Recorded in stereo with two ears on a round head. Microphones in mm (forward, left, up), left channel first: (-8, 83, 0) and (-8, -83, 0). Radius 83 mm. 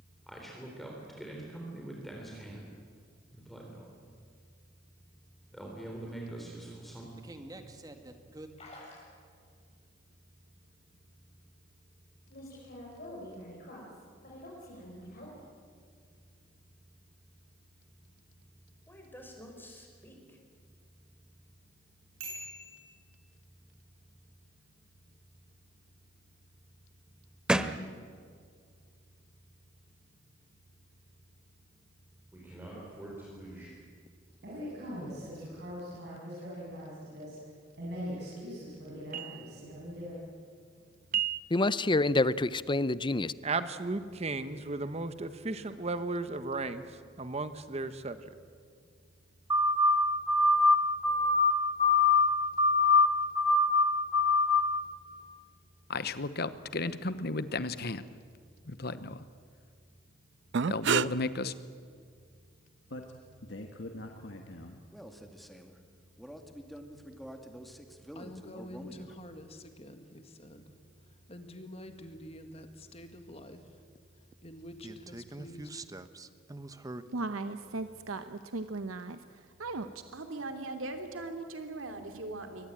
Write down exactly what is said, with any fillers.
I shall look out to get into company with Dennis Cannon, replied Noah. They'll be able to make us useful some. The king next said that good. Mister Sheriff will be very cross, but I don't see how you can help him. Why does not speak? We cannot afford delusion. Every compass since Carl's time was recognized as this, and many excuses for the inaccuracy of the given. We must here endeavor to explain the genius. Absolute kings were the most efficient levelers of ranks amongst their subjects. I shall look out to get into company with them as can, replied Noah. Huh? They'll be able to make us... But they could not quiet down. Well, said the sailor, what ought to be done with regard to those six villains who are roaming? I'll go into harness again, he said, and do my duty in that state of life in which he had taken a few steps and was hurried. Why, said Scott with twinkling eyes, I don't. I'll be on hand every time you turn around if you want me.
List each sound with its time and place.
0.3 s a man speaking: centre (ahead or behind), 3.5 m
7.2 s a man speaking: 20° right (ahead or behind), 2 m
8.6 s a splash: 35° left (ahead or behind), 7.5 m
12.3 s a woman speaking: 55° left (ahead or behind), 5.5 m
18.9 s a woman speaking: 10° left (ahead or behind), 5 m
22.2 s a bicycle bell: 80° right, 9.5 m
27.5 s a thud: 5° right (ahead or behind), 0.9 m
32.3 s a man speaking: 10° right (ahead or behind), 5 m
34.4 s a woman speaking: 60° right (ahead or behind), 7.5 m
39.1 s a bell: 45° right (ahead or behind), 0.6 m
41.5 s a man speaking: 25° left (ahead or behind), 0.6 m
43.4 s a man speaking: 35° right (ahead or behind), 1.2 m
49.5 s a siren: 20° right (ahead or behind), 3.5 m; by 54.6 s 75° left (ahead or behind), 4.5 m
55.9 s a man speaking: 55° left (ahead or behind), 1.0 m
60.5 s breathing: 65° right (ahead or behind), 0.5 m
62.9 s a man speaking: 65° left (ahead or behind), 1.5 m
64.9 s a man speaking: centre (ahead or behind), 2 m
68.2 s a woman speaking: 30° left (ahead or behind), 2.0 m
74.8 s a man speaking: 20° right (ahead or behind), 1.1 m
77.1 s a woman speaking: 80° right, 0.9 m
80.1 s a woman speaking: 80° right, 3 m